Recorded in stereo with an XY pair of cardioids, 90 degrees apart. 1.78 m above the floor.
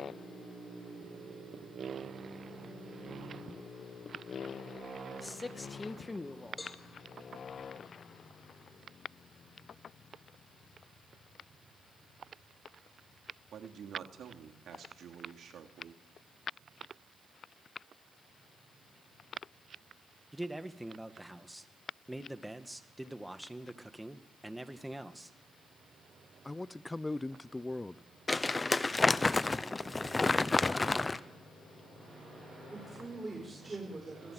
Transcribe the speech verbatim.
sixteenth removal. Why did you not tell me? Asked Julie sharply. You did everything about the house. Made the beds, did the washing, the cooking, and everything else. I want to come out into the world. Free leaves, Jim was at her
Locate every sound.
5.2 s a man speaking: 25° left, 1.6 m
6.6 s a cowbell: 20° left, 3.5 m
13.5 s a man speaking: 70° right, 3 m
20.3 s a man speaking: 10° right, 2.0 m
26.4 s a man speaking: 15° left, 0.7 m
28.3 s crumpling: 25° left, 0.8 m
32.7 s a woman speaking: 20° right, 7 m